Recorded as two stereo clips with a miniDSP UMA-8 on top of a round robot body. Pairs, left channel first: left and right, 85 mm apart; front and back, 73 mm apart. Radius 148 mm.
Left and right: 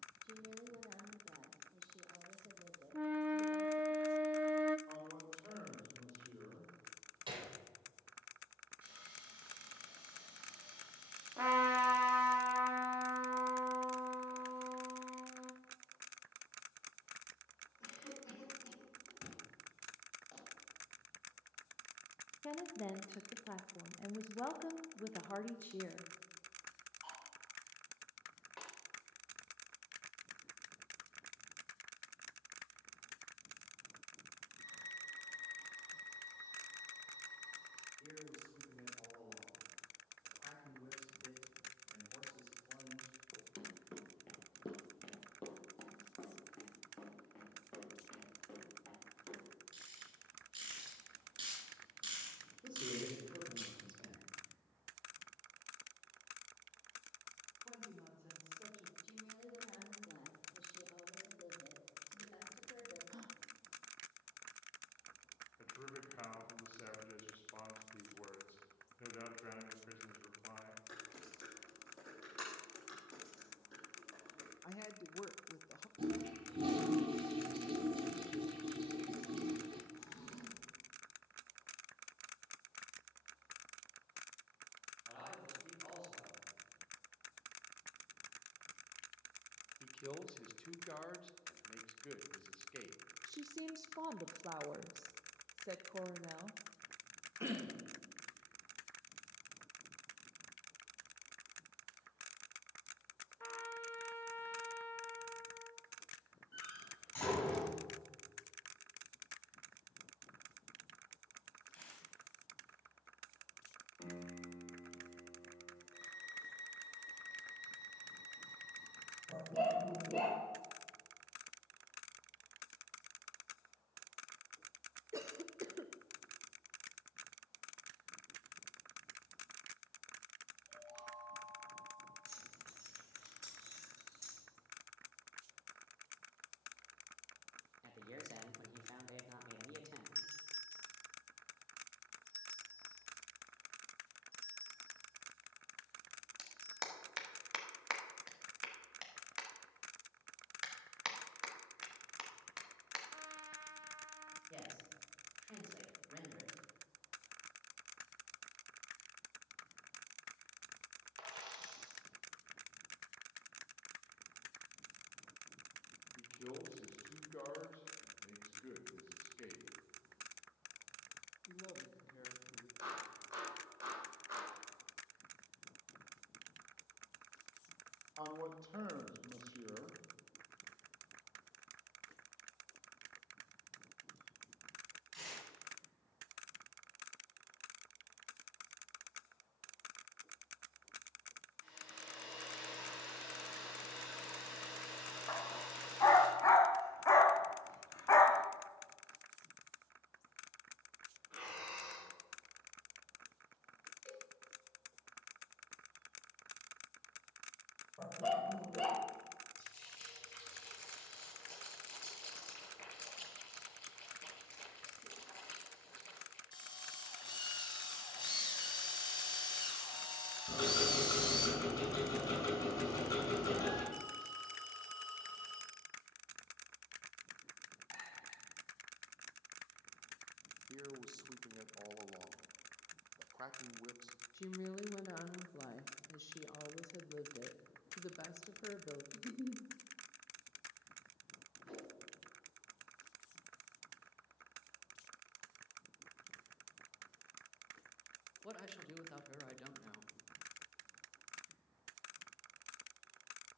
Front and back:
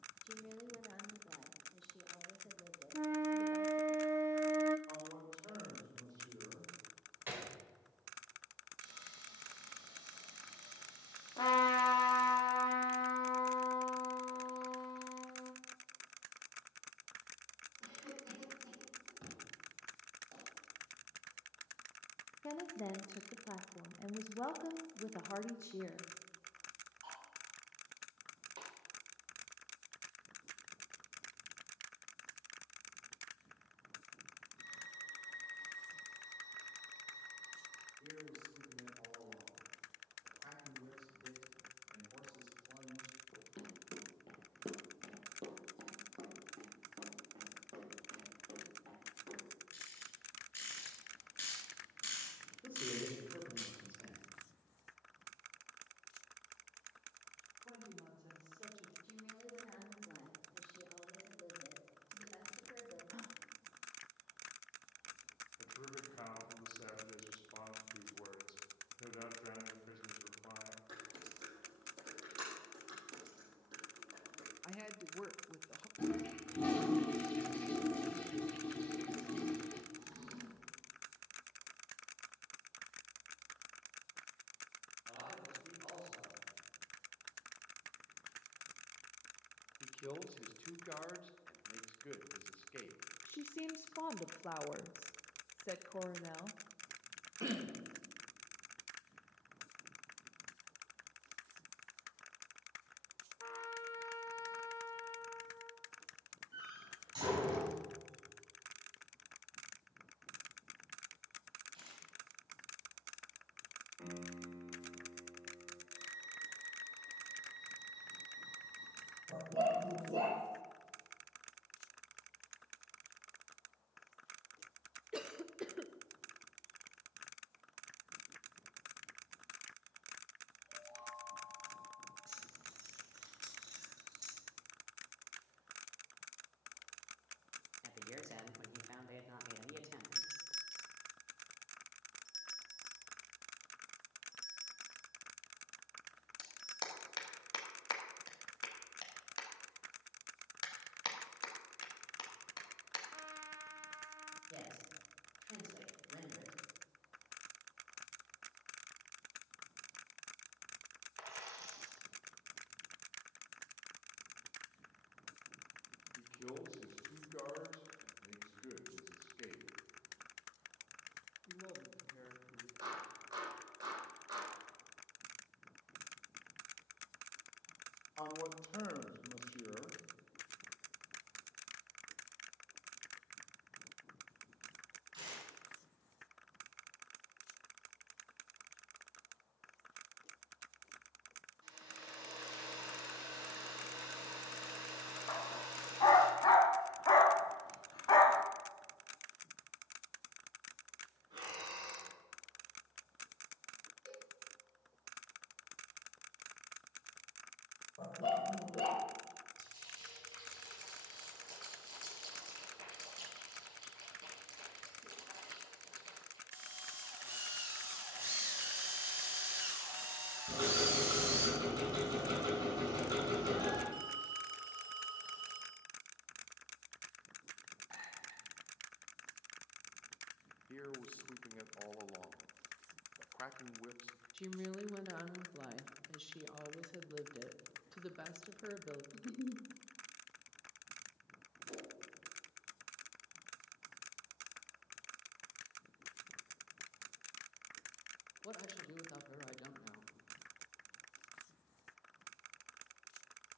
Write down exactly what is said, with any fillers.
She really went on with that, as she always admitted, to the best of On what terms, monsieur? Kenneth then took the platform and was welcomed with a hearty cheer. Here was sleeping it all along. The clacking whips bit and horses plunged. Lucia made a token of consent. Twenty months and such a... Jim really went on his life, as she always admitted, to the best of her ability. A terrific howl from the savages responded to these words, no doubt drowning the prisoner's reply. I had to work with the hook. But I will speak also. He kills his two guards and makes good his escape. She seems fond of flowers, said Coronel. At the year's end, when he found they had not made any attempt, yes, translate, render it. He kills his two guards and makes good his escape. Beloved Pericles. On what terms, monsieur? Fear was sweeping it all along. The cracking whips... She merely went on with life, as she always had lived it, to the best of her ability. What I shall do without her, I don't know.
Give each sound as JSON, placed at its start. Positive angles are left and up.
{"t": 0.2, "sound": "a woman speaking", "azimuth_deg": -90, "distance_m": 1.1}
{"t": 2.9, "sound": "a flute", "azimuth_deg": -150, "distance_m": 0.6}
{"t": 4.9, "sound": "a man speaking", "azimuth_deg": -150, "distance_m": 3.5}
{"t": 7.3, "sound": "a gunshot", "azimuth_deg": -115, "distance_m": 1.6}
{"t": 8.8, "sound": "sawing", "azimuth_deg": -160, "distance_m": 3.5}
{"t": 11.4, "sound": "a trumpet", "azimuth_deg": -25, "distance_m": 1.2}
{"t": 17.8, "sound": "a cough", "azimuth_deg": 145, "distance_m": 4.0}
{"t": 19.2, "sound": "an explosion", "azimuth_deg": 180, "distance_m": 4.5}
{"t": 22.4, "sound": "a woman speaking", "azimuth_deg": 35, "distance_m": 0.7}
{"t": 27.0, "sound": "cutlery clinking", "azimuth_deg": -170, "distance_m": 4.0}
{"t": 28.6, "sound": "a snare drum", "azimuth_deg": 180, "distance_m": 0.6}
{"t": 34.6, "sound": "a violin", "azimuth_deg": 40, "distance_m": 1.7}
{"t": 38.0, "sound": "a man speaking", "azimuth_deg": 155, "distance_m": 4.0}
{"t": 43.3, "sound": "running footsteps", "azimuth_deg": 0, "distance_m": 1.8}
{"t": 49.7, "sound": "a rattle", "azimuth_deg": -60, "distance_m": 2.0}
{"t": 52.6, "sound": "a man speaking", "azimuth_deg": -115, "distance_m": 2.5}
{"t": 57.6, "sound": "a woman speaking", "azimuth_deg": -150, "distance_m": 2.5}
{"t": 59.0, "sound": "a woman speaking", "azimuth_deg": 60, "distance_m": 2.0}
{"t": 63.1, "sound": "a gasp", "azimuth_deg": -125, "distance_m": 1.0}
{"t": 65.6, "sound": "a man speaking", "azimuth_deg": 20, "distance_m": 1.9}
{"t": 70.9, "sound": "typing on a keyboard", "azimuth_deg": 170, "distance_m": 5.5}
{"t": 74.6, "sound": "a woman speaking", "azimuth_deg": 80, "distance_m": 0.6}
{"t": 76.0, "sound": "a toilet flushing", "azimuth_deg": -70, "distance_m": 0.5}
{"t": 79.9, "sound": "a drawer", "azimuth_deg": 145, "distance_m": 1.8}
{"t": 85.1, "sound": "a man speaking", "azimuth_deg": -170, "distance_m": 6.0}
{"t": 89.8, "sound": "a man speaking", "azimuth_deg": 30, "distance_m": 1.0}
{"t": 93.2, "sound": "a woman speaking", "azimuth_deg": -55, "distance_m": 0.5}
{"t": 97.4, "sound": "throat clearing", "azimuth_deg": -145, "distance_m": 1.5}
{"t": 103.4, "sound": "a trumpet", "azimuth_deg": 35, "distance_m": 1.0}
{"t": 106.5, "sound": "a door slam", "azimuth_deg": 160, "distance_m": 6.0}
{"t": 111.7, "sound": "tearing paper", "azimuth_deg": 165, "distance_m": 0.9}
{"t": 114.0, "sound": "a piano", "azimuth_deg": 130, "distance_m": 2.5}
{"t": 115.9, "sound": "a violin", "azimuth_deg": -165, "distance_m": 5.0}
{"t": 119.3, "sound": "a dog barking", "azimuth_deg": 180, "distance_m": 5.0}
{"t": 125.1, "sound": "a cough", "azimuth_deg": -105, "distance_m": 0.7}
{"t": 130.7, "sound": "a chime", "azimuth_deg": -160, "distance_m": 5.0}
{"t": 132.3, "sound": "keys jangling", "azimuth_deg": -145, "distance_m": 3.0}
{"t": 137.8, "sound": "a man speaking", "azimuth_deg": -130, "distance_m": 1.2}
{"t": 140.2, "sound": "a doorbell", "azimuth_deg": -105, "distance_m": 0.9}
{"t": 146.4, "sound": "a clap", "azimuth_deg": -10, "distance_m": 1.3}
{"t": 153.1, "sound": "a trumpet", "azimuth_deg": -135, "distance_m": 0.7}
{"t": 154.5, "sound": "a man speaking", "azimuth_deg": -160, "distance_m": 3.5}
{"t": 161.2, "sound": "a dropped coin", "azimuth_deg": -125, "distance_m": 1.0}
{"t": 166.2, "sound": "a man speaking", "azimuth_deg": 35, "distance_m": 1.6}
{"t": 171.5, "sound": "a man speaking", "azimuth_deg": 50, "distance_m": 1.0}
{"t": 172.8, "sound": "a clap", "azimuth_deg": -145, "distance_m": 3.0}
{"t": 178.2, "sound": "a man speaking", "azimuth_deg": -45, "distance_m": 1.1}
{"t": 185.1, "sound": "tearing paper", "azimuth_deg": 180, "distance_m": 4.5}
{"t": 191.6, "sound": "a hair dryer", "azimuth_deg": -165, "distance_m": 4.5}
{"t": 195.3, "sound": "a dog barking", "azimuth_deg": 35, "distance_m": 0.7}
{"t": 201.3, "sound": "breathing", "azimuth_deg": -165, "distance_m": 3.0}
{"t": 204.1, "sound": "a cowbell", "azimuth_deg": 155, "distance_m": 2.0}
{"t": 208.0, "sound": "a dog barking", "azimuth_deg": 10, "distance_m": 1.5}
{"t": 209.6, "sound": "frying", "azimuth_deg": 160, "distance_m": 5.5}
{"t": 216.5, "sound": "a drill", "azimuth_deg": 120, "distance_m": 3.0}
{"t": 220.5, "sound": "ticking", "azimuth_deg": 145, "distance_m": 3.5}
{"t": 223.9, "sound": "a phone ringing", "azimuth_deg": 175, "distance_m": 3.0}
{"t": 227.9, "sound": "a clink", "azimuth_deg": 155, "distance_m": 3.5}
{"t": 230.7, "sound": "a man speaking", "azimuth_deg": -65, "distance_m": 0.8}
{"t": 234.3, "sound": "a woman speaking", "azimuth_deg": 100, "distance_m": 0.8}
{"t": 239.1, "sound": "a giggle", "azimuth_deg": 0, "distance_m": 0.9}
{"t": 241.6, "sound": "a whoosh", "azimuth_deg": -175, "distance_m": 2.5}
{"t": 248.4, "sound": "a man speaking", "azimuth_deg": -5, "distance_m": 0.9}